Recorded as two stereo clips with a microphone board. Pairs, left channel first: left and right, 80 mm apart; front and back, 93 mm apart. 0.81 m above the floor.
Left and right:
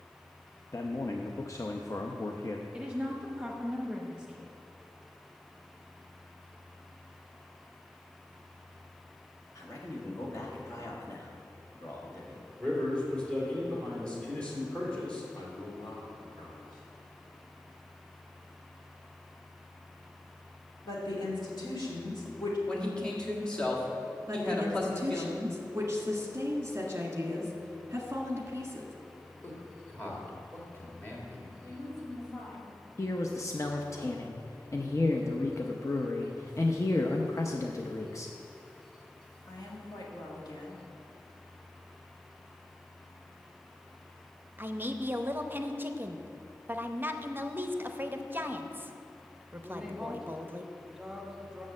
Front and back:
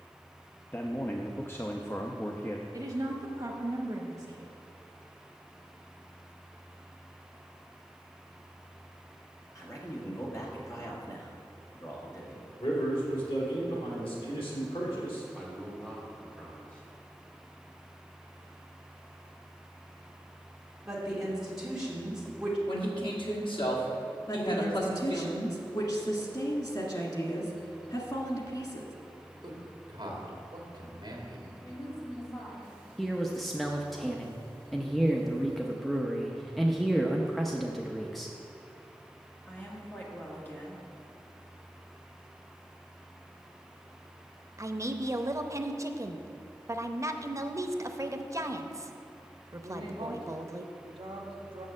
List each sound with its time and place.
0.7 s a man speaking: 55° left, 0.5 m
2.7 s a woman speaking: 160° right, 0.9 m
9.6 s a man speaking: 45° left, 1.7 m
12.6 s a man speaking: 15° left, 3 m
15.3 s a man speaking: 80° left, 3 m
20.9 s a woman speaking: 95° left, 2.5 m
22.7 s a man speaking: 10° left, 1.7 m
24.3 s a woman speaking: 35° right, 1.5 m
29.4 s a man speaking: 150° left, 1.9 m
31.6 s a woman speaking: 50° left, 2.5 m
33.0 s a man speaking: 85° left, 0.6 m
39.5 s a woman speaking: 65° left, 1.8 m
44.6 s a man speaking: 140° right, 0.6 m
49.6 s a woman speaking: 170° right, 1.0 m